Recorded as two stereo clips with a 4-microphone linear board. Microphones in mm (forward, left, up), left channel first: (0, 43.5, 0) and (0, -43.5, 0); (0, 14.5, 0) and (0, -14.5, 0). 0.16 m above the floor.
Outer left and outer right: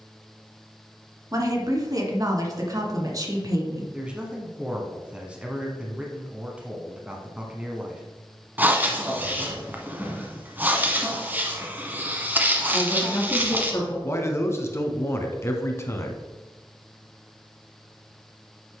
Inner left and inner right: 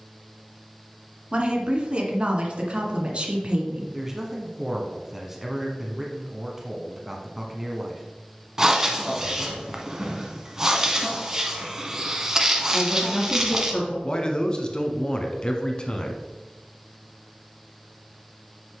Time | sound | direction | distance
1.3 | a woman speaking | 40° right (ahead or behind) | 1.5 m
3.9 | a man speaking | 15° right (ahead or behind) | 1.2 m
8.6 | breathing | 20° right (ahead or behind) | 1.1 m
12.7 | a woman speaking | 35° left (ahead or behind) | 2.5 m
14.0 | a man speaking | 30° left (ahead or behind) | 1.1 m